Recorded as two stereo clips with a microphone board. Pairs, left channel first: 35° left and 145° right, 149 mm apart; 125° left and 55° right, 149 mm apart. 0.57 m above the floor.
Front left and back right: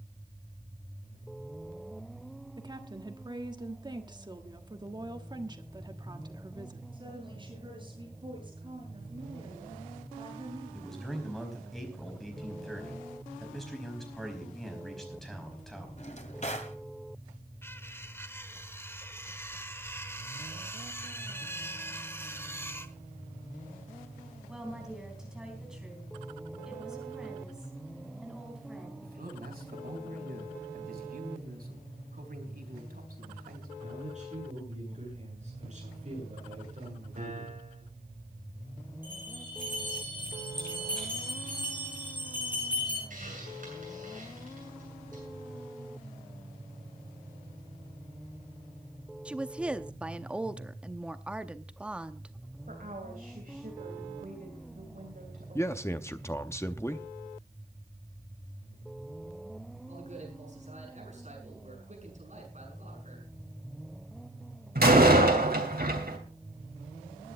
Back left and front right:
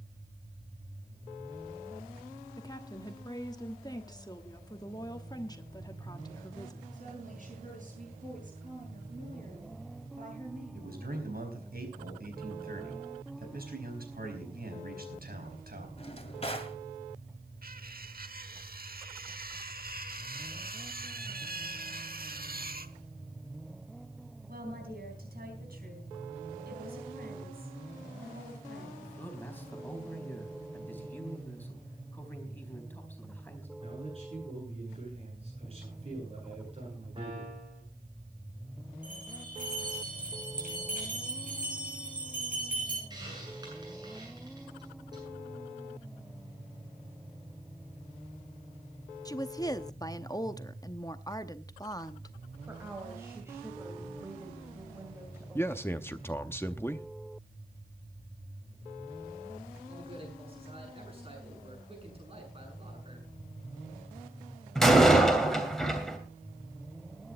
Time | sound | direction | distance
2.6 | a woman speaking | 170° left | 1.3 m
6.9 | a woman speaking | 90° right | 9 m
10.7 | a man speaking | 55° right | 4.5 m
16.0 | a drawer | 75° left | 1.6 m
17.6 | cutlery clinking | 40° right | 1.0 m
24.5 | a woman speaking | 60° right | 4 m
29.0 | a man speaking | 160° right | 3.5 m
33.8 | a man speaking | 105° right | 10 m
37.2 | a piano | 115° right | 6 m
39.0 | a bell | 25° right | 8 m
43.1 | a hiss | 120° right | 8 m
49.2 | a woman speaking | 140° left | 0.7 m
52.7 | a woman speaking | 130° right | 3 m
55.5 | a man speaking | 75° left | 0.6 m
59.9 | a man speaking | 105° right | 7 m
64.8 | a door slam | 150° right | 2.5 m